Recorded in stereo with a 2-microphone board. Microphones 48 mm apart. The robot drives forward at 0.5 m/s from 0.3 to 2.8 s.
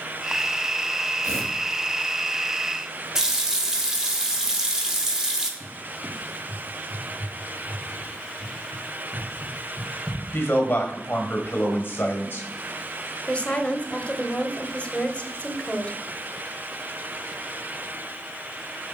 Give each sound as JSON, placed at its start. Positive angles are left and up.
{"t": 1.2, "sound": "tearing paper", "side_deg": -65, "distance_m": 2.0}
{"t": 3.1, "sound": "a running tap", "side_deg": -10, "distance_m": 0.8}
{"t": 5.6, "sound": "a cupboard door", "side_deg": 30, "distance_m": 3.0}
{"t": 10.3, "sound": "a man speaking", "side_deg": 40, "distance_m": 1.7}
{"t": 13.3, "sound": "a woman speaking", "side_deg": 25, "distance_m": 0.9}